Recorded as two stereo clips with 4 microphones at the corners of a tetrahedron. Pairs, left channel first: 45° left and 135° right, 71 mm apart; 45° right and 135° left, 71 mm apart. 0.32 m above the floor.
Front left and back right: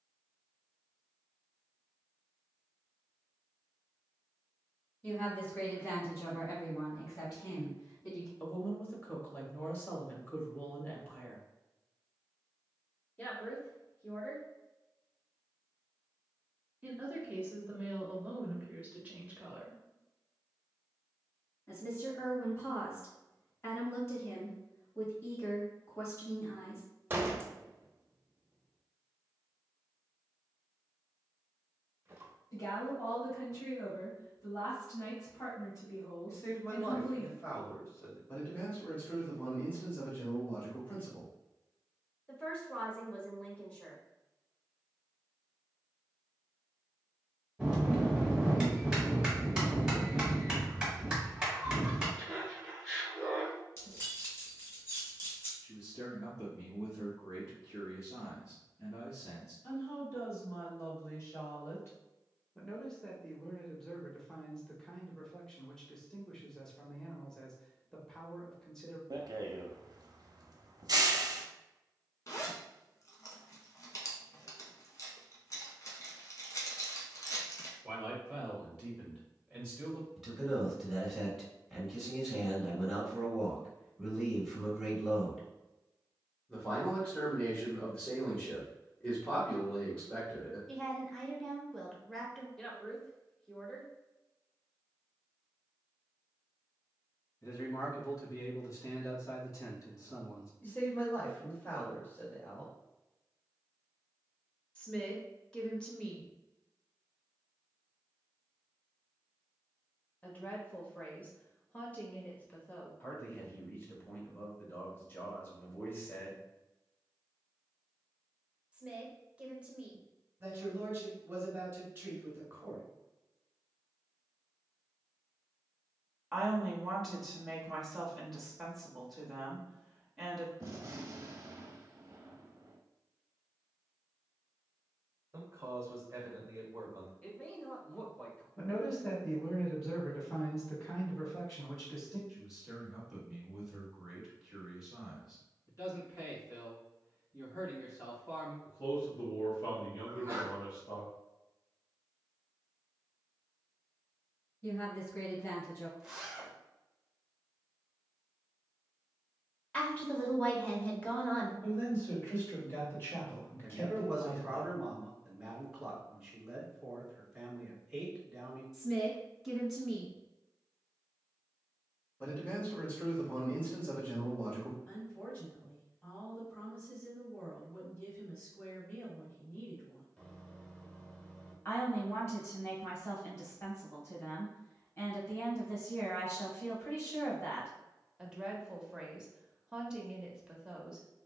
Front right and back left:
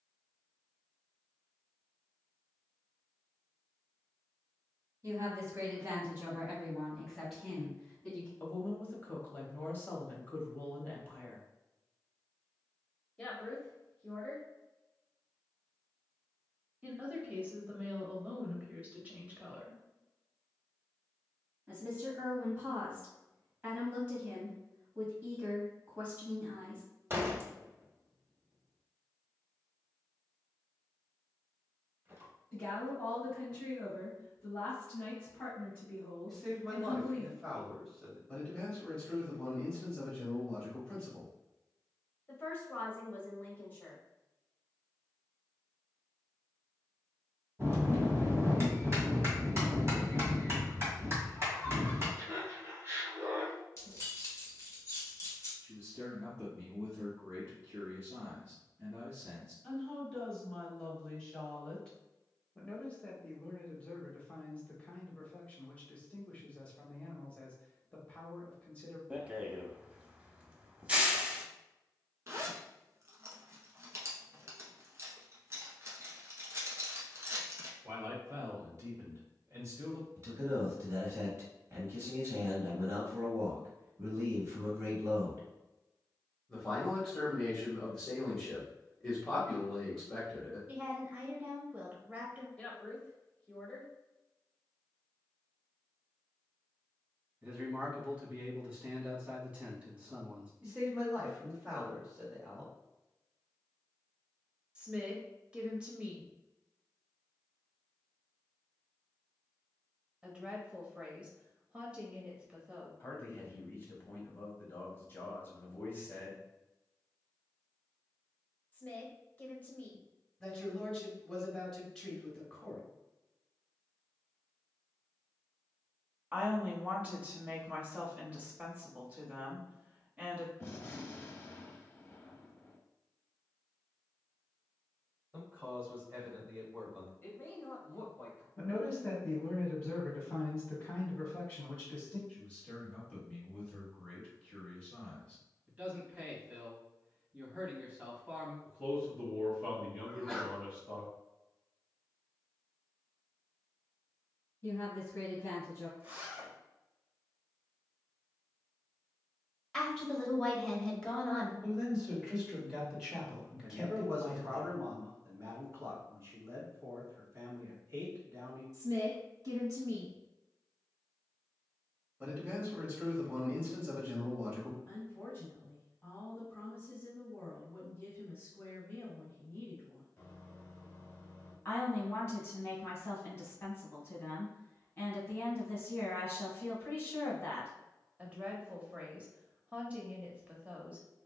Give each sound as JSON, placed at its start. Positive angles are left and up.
{"t": 5.0, "sound": "a woman speaking", "azimuth_deg": 110, "distance_m": 1.8}
{"t": 8.4, "sound": "a woman speaking", "azimuth_deg": 0, "distance_m": 1.1}
{"t": 13.2, "sound": "a woman speaking", "azimuth_deg": 15, "distance_m": 0.9}
{"t": 16.8, "sound": "a woman speaking", "azimuth_deg": 175, "distance_m": 1.0}
{"t": 21.7, "sound": "a woman speaking", "azimuth_deg": 80, "distance_m": 1.7}
{"t": 27.1, "sound": "a door slam", "azimuth_deg": 175, "distance_m": 0.8}
{"t": 32.5, "sound": "a woman speaking", "azimuth_deg": 20, "distance_m": 1.5}
{"t": 36.3, "sound": "a man speaking", "azimuth_deg": 40, "distance_m": 1.5}
{"t": 38.3, "sound": "a man speaking", "azimuth_deg": 15, "distance_m": 1.1}
{"t": 42.3, "sound": "a woman speaking", "azimuth_deg": -10, "distance_m": 1.0}
{"t": 47.6, "sound": "a bell", "azimuth_deg": 145, "distance_m": 1.5}
{"t": 52.2, "sound": "laughter", "azimuth_deg": 125, "distance_m": 1.5}
{"t": 53.8, "sound": "keys jangling", "azimuth_deg": 0, "distance_m": 1.8}
{"t": 55.6, "sound": "a man speaking", "azimuth_deg": 75, "distance_m": 1.8}
{"t": 59.6, "sound": "a woman speaking", "azimuth_deg": 30, "distance_m": 1.6}
{"t": 62.5, "sound": "a man speaking", "azimuth_deg": -20, "distance_m": 0.9}
{"t": 69.1, "sound": "a rattle", "azimuth_deg": -155, "distance_m": 0.6}
{"t": 72.3, "sound": "a zipper", "azimuth_deg": 85, "distance_m": 0.9}
{"t": 77.8, "sound": "a man speaking", "azimuth_deg": 135, "distance_m": 1.4}
{"t": 80.2, "sound": "a man speaking", "azimuth_deg": 135, "distance_m": 1.9}
{"t": 86.5, "sound": "a man speaking", "azimuth_deg": 15, "distance_m": 1.2}
{"t": 90.7, "sound": "a woman speaking", "azimuth_deg": 120, "distance_m": 0.9}
{"t": 92.6, "sound": "a woman speaking", "azimuth_deg": -15, "distance_m": 0.9}
{"t": 97.4, "sound": "a man speaking", "azimuth_deg": 65, "distance_m": 1.8}
{"t": 100.6, "sound": "a man speaking", "azimuth_deg": 70, "distance_m": 1.7}
{"t": 104.8, "sound": "a woman speaking", "azimuth_deg": 90, "distance_m": 0.8}
{"t": 110.2, "sound": "a woman speaking", "azimuth_deg": 80, "distance_m": 0.9}
{"t": 113.0, "sound": "a man speaking", "azimuth_deg": 0, "distance_m": 1.2}
{"t": 118.7, "sound": "a woman speaking", "azimuth_deg": -75, "distance_m": 0.9}
{"t": 120.4, "sound": "a man speaking", "azimuth_deg": -125, "distance_m": 1.6}
{"t": 126.3, "sound": "a woman speaking", "azimuth_deg": 120, "distance_m": 1.0}
{"t": 130.6, "sound": "a gunshot", "azimuth_deg": -90, "distance_m": 0.7}
{"t": 135.3, "sound": "a man speaking", "azimuth_deg": -165, "distance_m": 1.1}
{"t": 137.2, "sound": "a man speaking", "azimuth_deg": -10, "distance_m": 1.1}
{"t": 138.6, "sound": "a man speaking", "azimuth_deg": 15, "distance_m": 1.5}
{"t": 142.3, "sound": "a man speaking", "azimuth_deg": -60, "distance_m": 1.5}
{"t": 145.7, "sound": "a man speaking", "azimuth_deg": 70, "distance_m": 1.6}
{"t": 148.7, "sound": "a man speaking", "azimuth_deg": 60, "distance_m": 1.5}
{"t": 150.1, "sound": "a sneeze", "azimuth_deg": -130, "distance_m": 1.6}
{"t": 154.6, "sound": "a woman speaking", "azimuth_deg": -5, "distance_m": 1.6}
{"t": 156.0, "sound": "a zipper", "azimuth_deg": 150, "distance_m": 0.8}
{"t": 159.7, "sound": "a woman speaking", "azimuth_deg": 15, "distance_m": 0.9}
{"t": 161.6, "sound": "a man speaking", "azimuth_deg": 65, "distance_m": 1.7}
{"t": 163.6, "sound": "a man speaking", "azimuth_deg": 140, "distance_m": 1.6}
{"t": 168.7, "sound": "a woman speaking", "azimuth_deg": 135, "distance_m": 1.8}
{"t": 172.2, "sound": "a man speaking", "azimuth_deg": 85, "distance_m": 1.3}
{"t": 174.9, "sound": "a woman speaking", "azimuth_deg": -10, "distance_m": 1.7}
{"t": 180.2, "sound": "a microwave", "azimuth_deg": -15, "distance_m": 1.0}
{"t": 181.7, "sound": "a woman speaking", "azimuth_deg": 5, "distance_m": 1.7}
{"t": 188.2, "sound": "a woman speaking", "azimuth_deg": 155, "distance_m": 0.8}